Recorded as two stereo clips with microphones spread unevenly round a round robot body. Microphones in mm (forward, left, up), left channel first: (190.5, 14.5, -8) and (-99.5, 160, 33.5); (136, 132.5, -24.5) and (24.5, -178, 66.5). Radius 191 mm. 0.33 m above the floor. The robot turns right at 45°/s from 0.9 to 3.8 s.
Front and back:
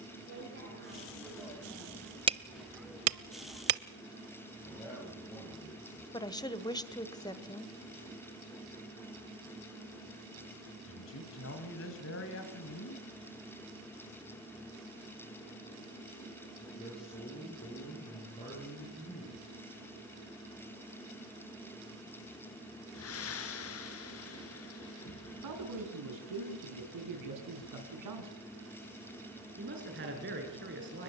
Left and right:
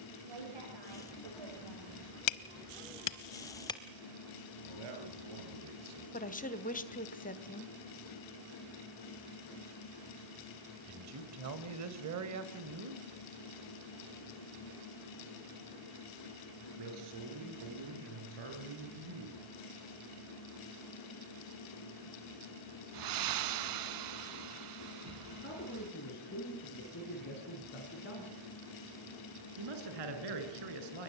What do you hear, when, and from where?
0.3 s a woman speaking: 140° right, 8.5 m; by 2.1 s 85° right, 8.5 m
2.3 s hammering: 75° left, 0.9 m; by 3.8 s 145° left, 0.9 m
4.6 s a man speaking: 110° right, 7.5 m
6.1 s a woman speaking: 40° left, 1.7 m
10.9 s a man speaking: 70° right, 2.5 m
16.6 s a man speaking: 100° right, 7.5 m
22.9 s breathing: 85° right, 1.2 m
25.4 s a man speaking: 125° left, 4.5 m
29.6 s a man speaking: 140° right, 4 m